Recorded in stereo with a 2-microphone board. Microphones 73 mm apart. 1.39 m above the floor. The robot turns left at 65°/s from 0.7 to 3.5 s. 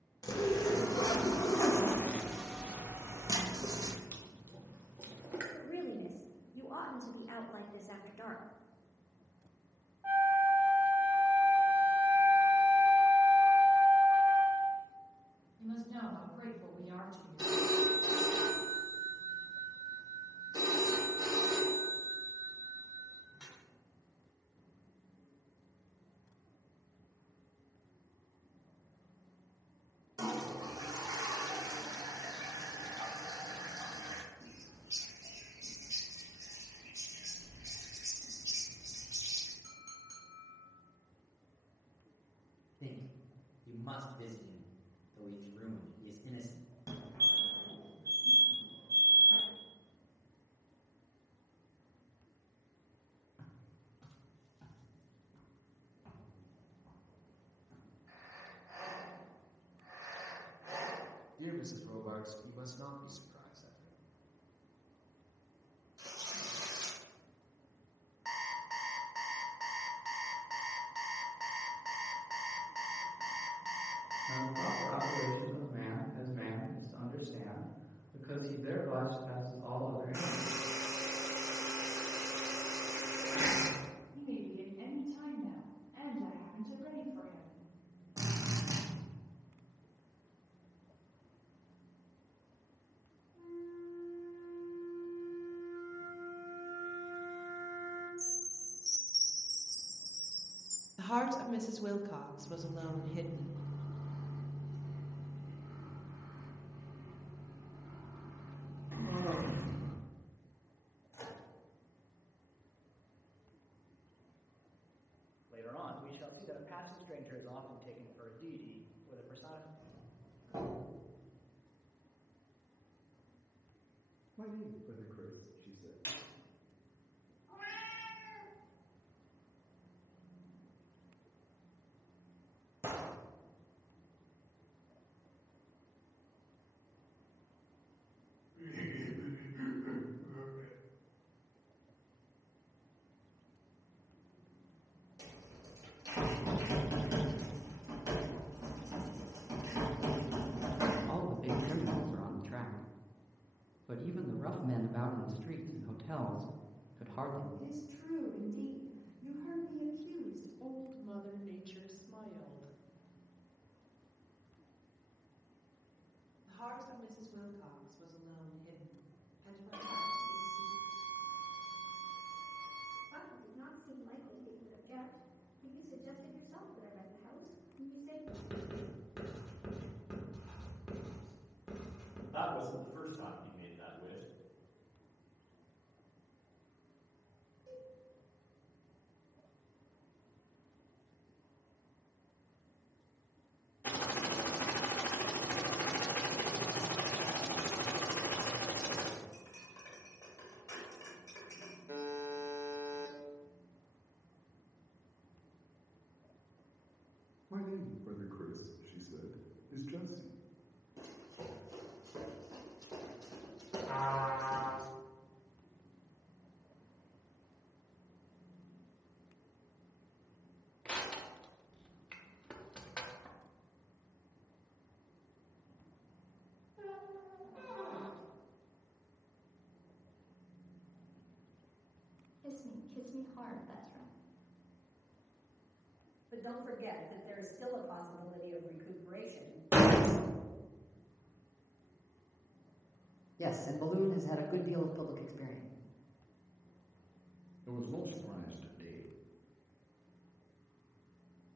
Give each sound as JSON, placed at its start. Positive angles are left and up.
{"t": 0.2, "sound": "a zipper", "azimuth_deg": 110, "distance_m": 0.6}
{"t": 4.1, "sound": "chewing", "side_deg": -25, "distance_m": 0.6}
{"t": 5.5, "sound": "a woman speaking", "side_deg": 40, "distance_m": 0.6}
{"t": 10.0, "sound": "a flute", "side_deg": -25, "distance_m": 0.5}
{"t": 15.6, "sound": "a woman speaking", "side_deg": -70, "distance_m": 1.8}
{"t": 17.4, "sound": "a phone ringing", "side_deg": -60, "distance_m": 1.6}
{"t": 23.3, "sound": "dripping", "side_deg": -5, "distance_m": 1.4}
{"t": 30.2, "sound": "a toilet flushing", "side_deg": -60, "distance_m": 0.7}
{"t": 34.4, "sound": "a bird", "side_deg": -50, "distance_m": 1.5}
{"t": 39.6, "sound": "a clink", "side_deg": -55, "distance_m": 0.9}
{"t": 42.8, "sound": "a man speaking", "side_deg": 50, "distance_m": 0.6}
{"t": 46.9, "sound": "a fire alarm", "side_deg": 40, "distance_m": 1.0}
{"t": 53.4, "sound": "footsteps", "side_deg": 25, "distance_m": 1.5}
{"t": 58.1, "sound": "breathing", "side_deg": -45, "distance_m": 1.6}
{"t": 61.4, "sound": "a man speaking", "side_deg": -70, "distance_m": 0.6}
{"t": 66.0, "sound": "tearing paper", "side_deg": -65, "distance_m": 0.9}
{"t": 68.2, "sound": "an alarm clock", "side_deg": 5, "distance_m": 0.7}
{"t": 74.3, "sound": "a man speaking", "side_deg": -25, "distance_m": 1.5}
{"t": 80.1, "sound": "a buzzer", "side_deg": -40, "distance_m": 1.8}
{"t": 84.1, "sound": "a woman speaking", "side_deg": -60, "distance_m": 1.7}
{"t": 88.2, "sound": "a drill", "side_deg": -50, "distance_m": 0.6}
{"t": 93.3, "sound": "a flute", "side_deg": -40, "distance_m": 1.2}
{"t": 98.2, "sound": "a chime", "side_deg": -50, "distance_m": 1.5}
{"t": 101.0, "sound": "a woman speaking", "side_deg": 5, "distance_m": 0.5}
{"t": 102.4, "sound": "a microwave", "side_deg": -60, "distance_m": 1.5}
{"t": 108.9, "sound": "a cough", "side_deg": -30, "distance_m": 0.8}
{"t": 111.1, "sound": "a microwave", "side_deg": 35, "distance_m": 0.7}
{"t": 115.5, "sound": "a man speaking", "side_deg": 20, "distance_m": 0.7}
{"t": 119.8, "sound": "a doorbell", "side_deg": -70, "distance_m": 1.8}
{"t": 124.4, "sound": "a man speaking", "side_deg": -20, "distance_m": 0.5}
{"t": 126.0, "sound": "a snare drum", "side_deg": 30, "distance_m": 0.9}
{"t": 127.5, "sound": "a cat meowing", "side_deg": 25, "distance_m": 0.7}
{"t": 132.8, "sound": "a gunshot", "side_deg": -35, "distance_m": 0.5}
{"t": 138.5, "sound": "laughter", "side_deg": -40, "distance_m": 2.0}
{"t": 145.2, "sound": "a rattle", "side_deg": -55, "distance_m": 2.0}
{"t": 151.1, "sound": "a man speaking", "side_deg": -15, "distance_m": 0.7}
{"t": 157.5, "sound": "a woman speaking", "side_deg": -50, "distance_m": 1.5}
{"t": 160.6, "sound": "a woman speaking", "side_deg": 10, "distance_m": 0.7}
{"t": 166.5, "sound": "a woman speaking", "side_deg": -80, "distance_m": 1.3}
{"t": 169.7, "sound": "a violin", "side_deg": -25, "distance_m": 1.0}
{"t": 173.1, "sound": "a woman speaking", "side_deg": -35, "distance_m": 2.0}
{"t": 178.3, "sound": "writing", "side_deg": -10, "distance_m": 1.2}
{"t": 182.3, "sound": "a man speaking", "side_deg": -50, "distance_m": 2.0}
{"t": 187.7, "sound": "a cowbell", "side_deg": -75, "distance_m": 2.0}
{"t": 193.8, "sound": "typing on a keyboard", "side_deg": 25, "distance_m": 0.7}
{"t": 199.3, "sound": "cutlery clinking", "side_deg": 45, "distance_m": 1.3}
{"t": 201.9, "sound": "a buzzer", "side_deg": -40, "distance_m": 0.7}
{"t": 207.5, "sound": "a man speaking", "side_deg": -35, "distance_m": 0.8}
{"t": 211.0, "sound": "running footsteps", "side_deg": -45, "distance_m": 1.9}
{"t": 213.9, "sound": "a trumpet", "side_deg": 15, "distance_m": 1.1}
{"t": 220.8, "sound": "crushing", "side_deg": 10, "distance_m": 0.6}
{"t": 226.8, "sound": "a squeak", "side_deg": -10, "distance_m": 1.0}
{"t": 232.4, "sound": "a woman speaking", "side_deg": 10, "distance_m": 1.0}
{"t": 236.3, "sound": "a woman speaking", "side_deg": -35, "distance_m": 1.0}
{"t": 239.7, "sound": "a door slam", "side_deg": -35, "distance_m": 1.1}
{"t": 243.4, "sound": "a man speaking", "side_deg": 45, "distance_m": 0.6}
{"t": 247.7, "sound": "a man speaking", "side_deg": -20, "distance_m": 0.8}